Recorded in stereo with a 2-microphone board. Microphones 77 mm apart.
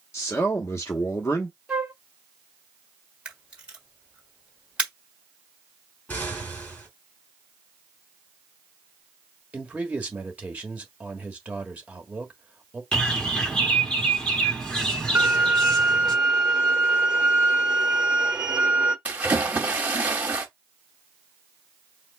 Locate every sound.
0.1 s a man speaking: 35° left (ahead or behind), 0.7 m
1.7 s a flute: 5° right (ahead or behind), 1.5 m
3.2 s a camera shutter: 15° right (ahead or behind), 1.5 m
6.1 s an explosion: 20° left (ahead or behind), 2 m
9.5 s a man speaking: 15° right (ahead or behind), 1.3 m
12.9 s a bird: 10° left (ahead or behind), 1.4 m
15.2 s a violin: 15° right (ahead or behind), 1.2 m
19.1 s a splash: 20° right (ahead or behind), 1.7 m